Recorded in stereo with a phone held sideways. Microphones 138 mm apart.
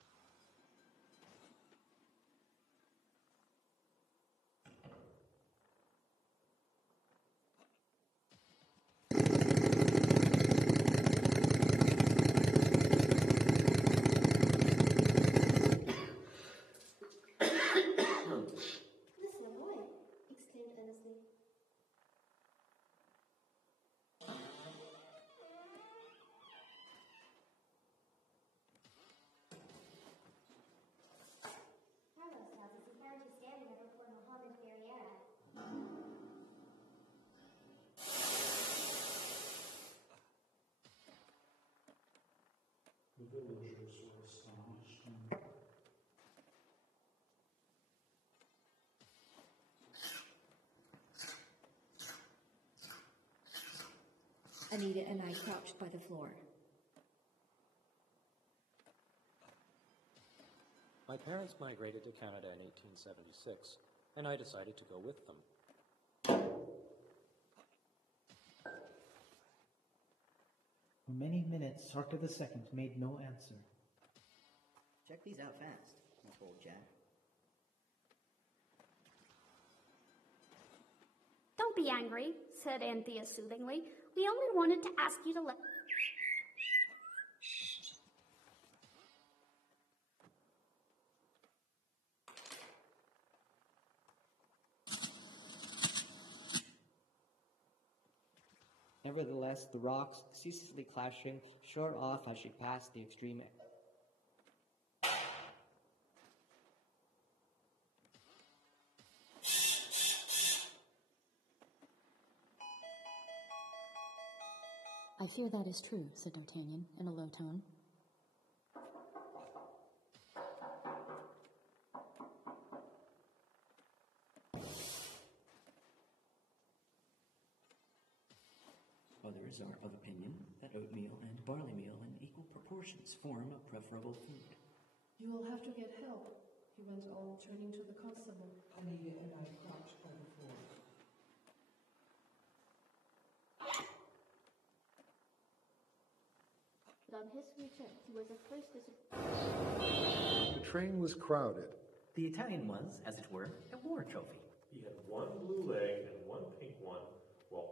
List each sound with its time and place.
4.7 s keys jangling: 10° right (ahead or behind), 7.5 m
9.1 s a drill: centre (ahead or behind), 0.7 m
15.9 s a cough: 10° right (ahead or behind), 2.0 m
19.2 s a woman speaking: 85° left, 7.5 m
24.2 s a cupboard door: 50° left (ahead or behind), 2.5 m
29.5 s a drawer: 35° left (ahead or behind), 3.5 m
32.2 s a woman speaking: 40° right (ahead or behind), 6 m
35.4 s dripping: 35° left (ahead or behind), 5 m
38.0 s frying: 40° left (ahead or behind), 4 m
43.2 s a man speaking: 80° left, 6 m
45.3 s tapping: 65° left (ahead or behind), 0.9 m
49.9 s chewing: 25° left (ahead or behind), 1.3 m
54.7 s a woman speaking: 60° right (ahead or behind), 1.2 m
61.1 s a man speaking: 35° right (ahead or behind), 0.5 m
66.2 s a door slam: 45° left (ahead or behind), 1.5 m
68.7 s a clink: 15° left (ahead or behind), 6.5 m
71.1 s a man speaking: 55° left (ahead or behind), 0.7 m
75.1 s a man speaking: 75° right (ahead or behind), 1.0 m
81.6 s a woman speaking: 10° left (ahead or behind), 0.8 m
85.6 s a bird: 60° right (ahead or behind), 0.5 m
92.3 s a pop: 5° left (ahead or behind), 8 m
94.9 s a bird: 30° left (ahead or behind), 0.6 m
99.0 s a man speaking: 50° left (ahead or behind), 0.5 m
103.6 s a cowbell: 35° right (ahead or behind), 3.5 m
105.0 s a clap: 50° left (ahead or behind), 1.5 m
109.4 s a drill: 60° left (ahead or behind), 8.5 m
112.6 s a ringtone: 65° left (ahead or behind), 1.2 m
115.2 s a woman speaking: 30° left (ahead or behind), 0.5 m
118.8 s knocking: 35° left (ahead or behind), 1.6 m
124.5 s a hiss: 40° left (ahead or behind), 8 m
129.2 s a man speaking: 70° left (ahead or behind), 1.2 m
135.2 s a woman speaking: 85° right, 3.5 m
138.8 s a woman speaking: 55° left (ahead or behind), 7.5 m
143.6 s a zipper: 40° right (ahead or behind), 1.6 m
147.1 s a woman speaking: 10° right (ahead or behind), 0.9 m
149.1 s a car horn: 15° left (ahead or behind), 8.5 m
150.6 s a man speaking: 10° right (ahead or behind), 0.7 m
152.2 s a man speaking: 15° left (ahead or behind), 1.5 m
154.7 s a man speaking: 20° left (ahead or behind), 6 m